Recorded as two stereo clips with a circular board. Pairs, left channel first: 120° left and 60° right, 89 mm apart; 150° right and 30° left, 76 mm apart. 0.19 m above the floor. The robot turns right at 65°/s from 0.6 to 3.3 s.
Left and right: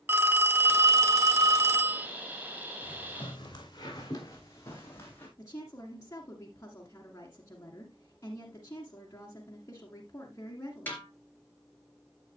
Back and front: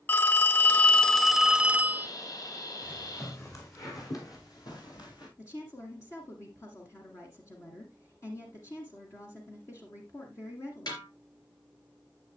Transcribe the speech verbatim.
The Chancellor himself would be puzzled how to write such a letter, and yet the Chancellor draws up an official report very readily.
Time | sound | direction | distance
0.1 | a phone ringing | 105° right | 0.7 m
2.8 | footsteps | 120° left | 4.5 m
5.4 | a woman speaking | 170° left | 1.9 m
10.9 | a snare drum | 170° right | 3.5 m